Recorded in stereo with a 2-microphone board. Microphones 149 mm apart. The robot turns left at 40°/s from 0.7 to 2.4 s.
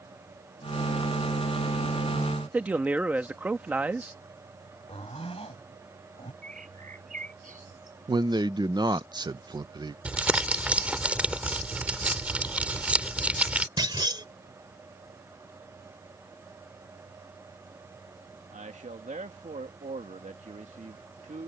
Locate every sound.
2.5 s a man speaking: 10° right (ahead or behind)
4.9 s a zipper: 40° left (ahead or behind)
6.4 s a bird: 65° right (ahead or behind)
8.1 s a man speaking: 30° right (ahead or behind)
10.1 s crumpling: 10° right (ahead or behind)
13.8 s a clunk: 30° right (ahead or behind)
18.5 s a man speaking: 55° right (ahead or behind)